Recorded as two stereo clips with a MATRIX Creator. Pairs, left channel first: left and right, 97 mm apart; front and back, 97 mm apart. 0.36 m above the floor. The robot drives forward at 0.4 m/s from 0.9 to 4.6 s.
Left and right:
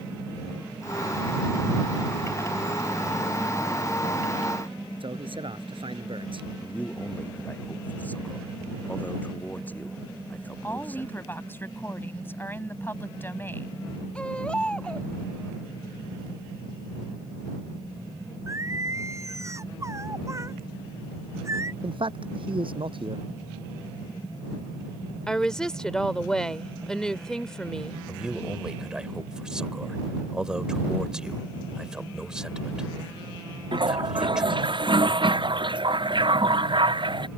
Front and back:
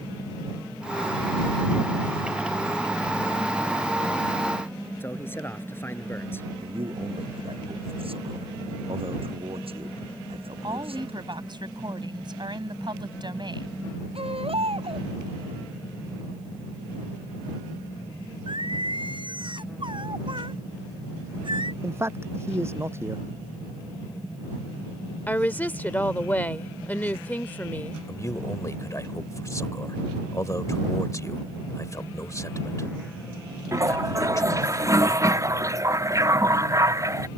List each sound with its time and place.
5.0 s a man speaking: 65° right
6.6 s a man speaking: 165° left
10.6 s a woman speaking: 155° left
14.2 s a baby crying: 170° left
18.5 s singing: 150° right
21.8 s a man speaking: 115° right
25.3 s a woman speaking: 20° left
28.1 s a man speaking: 15° right
33.7 s a toilet flushing: 125° right